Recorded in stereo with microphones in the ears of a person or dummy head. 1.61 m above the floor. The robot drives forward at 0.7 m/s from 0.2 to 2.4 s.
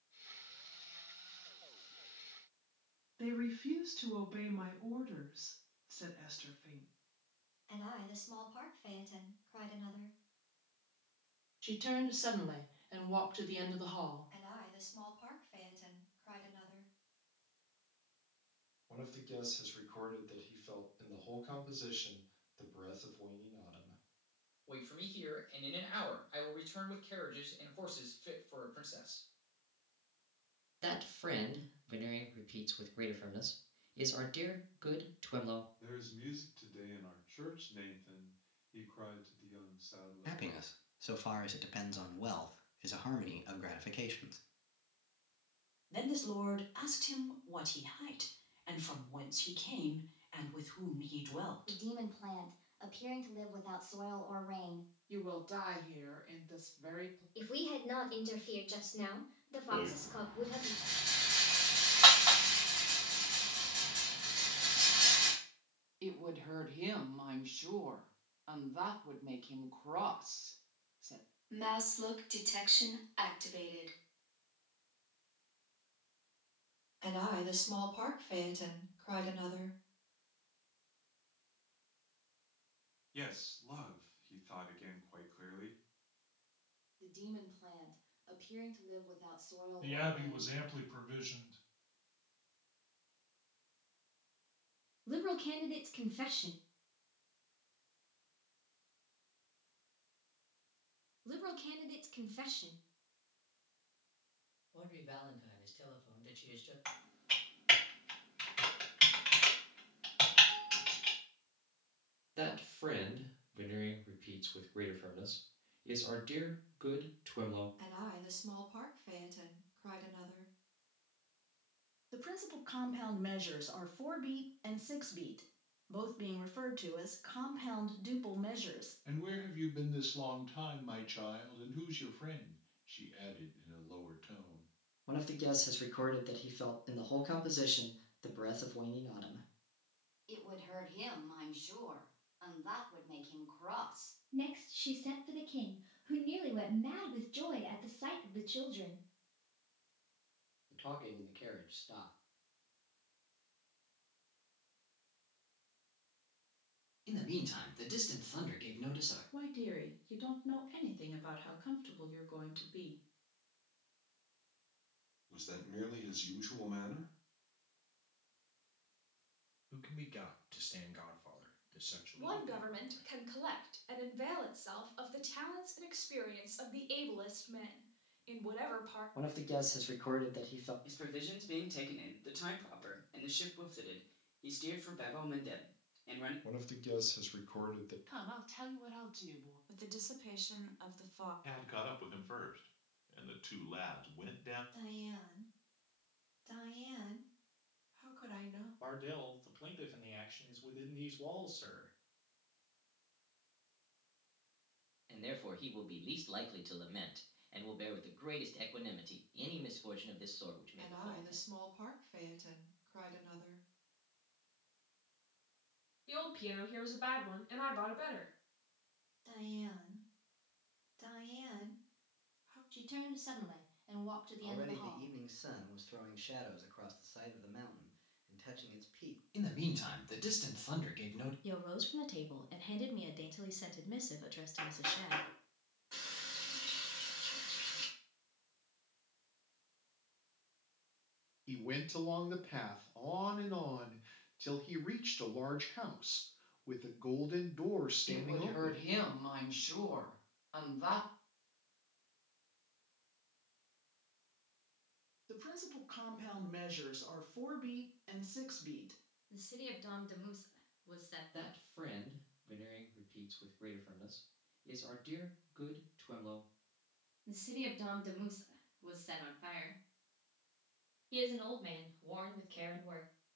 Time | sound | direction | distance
3.2 | a woman speaking | 25° right (ahead or behind) | 0.9 m
7.7 | a woman speaking | 30° left (ahead or behind) | 0.9 m
11.6 | a woman speaking | 15° right (ahead or behind) | 1.6 m
14.3 | a woman speaking | 15° left (ahead or behind) | 2 m
18.9 | a man speaking | 20° left (ahead or behind) | 2 m
24.7 | a man speaking | 30° left (ahead or behind) | 2 m
30.8 | a man speaking | 75° right (ahead or behind) | 0.7 m
35.8 | a man speaking | 15° left (ahead or behind) | 1.3 m
40.2 | a man speaking | 70° left (ahead or behind) | 0.6 m
45.9 | a woman speaking | 25° left (ahead or behind) | 2 m
51.7 | a woman speaking | 20° right (ahead or behind) | 1.9 m
55.1 | a woman speaking | 15° right (ahead or behind) | 1.2 m
57.4 | a woman speaking | 25° left (ahead or behind) | 1.6 m
59.7 | a rattle | 20° right (ahead or behind) | 0.7 m
66.0 | a woman speaking | 35° right (ahead or behind) | 0.5 m
71.5 | a woman speaking | 35° right (ahead or behind) | 1.3 m
77.0 | a woman speaking | 25° left (ahead or behind) | 2 m
83.1 | a man speaking | 10° left (ahead or behind) | 1.2 m
87.0 | a woman speaking | 50° right (ahead or behind) | 0.9 m
89.8 | a man speaking | 5° right (ahead or behind) | 2 m
95.1 | a woman speaking | centre (ahead or behind) | 0.6 m
101.2 | a woman speaking | 70° right (ahead or behind) | 0.7 m
104.7 | a man speaking | 55° left (ahead or behind) | 1.3 m
106.8 | typing on a keyboard | 5° left (ahead or behind) | 1.4 m
112.4 | a man speaking | 45° right (ahead or behind) | 0.9 m
117.8 | a woman speaking | 70° right (ahead or behind) | 0.6 m
122.1 | a woman speaking | 15° right (ahead or behind) | 0.6 m
129.1 | a man speaking | 5° left (ahead or behind) | 1.7 m
135.1 | a man speaking | 70° left (ahead or behind) | 1.0 m
140.3 | a woman speaking | 20° right (ahead or behind) | 2 m
144.3 | a woman speaking | 30° right (ahead or behind) | 0.7 m
150.7 | a man speaking | 25° left (ahead or behind) | 1.2 m
157.1 | a man speaking | 30° left (ahead or behind) | 2 m
159.3 | a woman speaking | 65° left (ahead or behind) | 0.9 m
165.3 | a man speaking | 35° left (ahead or behind) | 1.4 m
169.7 | a man speaking | 5° left (ahead or behind) | 1.9 m
172.2 | a woman speaking | 65° right (ahead or behind) | 0.8 m
179.2 | a man speaking | 20° left (ahead or behind) | 0.7 m
180.8 | a man speaking | 25° left (ahead or behind) | 1.4 m
186.4 | a man speaking | 70° left (ahead or behind) | 0.5 m
188.1 | a woman speaking | 10° right (ahead or behind) | 0.8 m
189.7 | a woman speaking | 80° right | 0.7 m
191.4 | a man speaking | 45° left (ahead or behind) | 0.6 m
194.7 | a woman speaking | 20° right (ahead or behind) | 2 m
198.8 | a man speaking | 20° left (ahead or behind) | 1.4 m
205.1 | a man speaking | 15° right (ahead or behind) | 0.8 m
210.8 | a woman speaking | 75° right (ahead or behind) | 0.6 m
216.1 | a woman speaking | 65° left (ahead or behind) | 1.2 m
219.2 | a woman speaking | 30° right (ahead or behind) | 1.8 m
222.7 | a woman speaking | 25° right (ahead or behind) | 1.0 m
224.4 | a man speaking | 65° right (ahead or behind) | 0.7 m
229.3 | a man speaking | 30° left (ahead or behind) | 0.8 m
231.4 | a woman speaking | 60° left (ahead or behind) | 0.8 m
234.6 | knocking | 20° right (ahead or behind) | 1.9 m
235.9 | a running tap | 15° right (ahead or behind) | 1.7 m
241.5 | a man speaking | 10° left (ahead or behind) | 0.6 m
248.1 | a woman speaking | 65° left (ahead or behind) | 1.2 m
255.3 | a woman speaking | 45° right (ahead or behind) | 0.7 m
259.3 | a woman speaking | 65° left (ahead or behind) | 1.1 m
261.3 | a man speaking | 5° right (ahead or behind) | 1.1 m
267.3 | a woman speaking | 45° right (ahead or behind) | 0.7 m
271.1 | a woman speaking | 35° right (ahead or behind) | 1.2 m